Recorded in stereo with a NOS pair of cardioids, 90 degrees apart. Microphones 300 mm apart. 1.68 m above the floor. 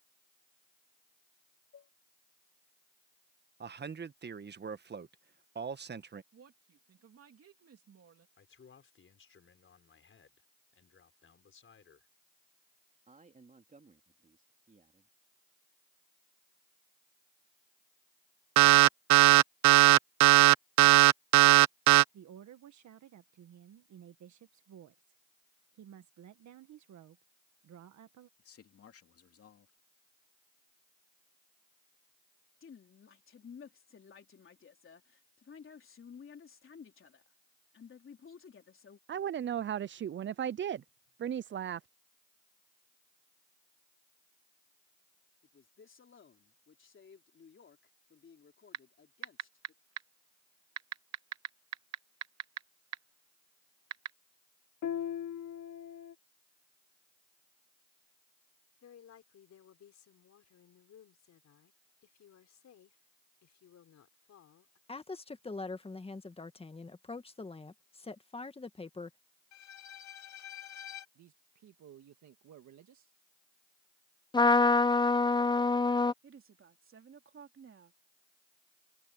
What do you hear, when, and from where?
1.7 s dishes clattering: 50° left
3.6 s a man speaking: 35° right
6.3 s a woman speaking: 50° right
8.4 s a man speaking: 45° left
13.1 s a man speaking: 25° right
18.6 s an alarm: 70° right
22.1 s a woman speaking: 65° right
28.4 s a man speaking: 50° left
32.6 s a woman speaking: 45° left
39.1 s a woman speaking: 40° right
45.4 s a man speaking: 40° left
48.7 s typing on a keyboard: 55° right
54.8 s a piano: 70° left
58.8 s a woman speaking: 60° left
64.9 s a woman speaking: 20° left
69.5 s a violin: 65° left
71.2 s a man speaking: 70° right
74.3 s a trumpet: 15° left
76.2 s a woman speaking: 45° right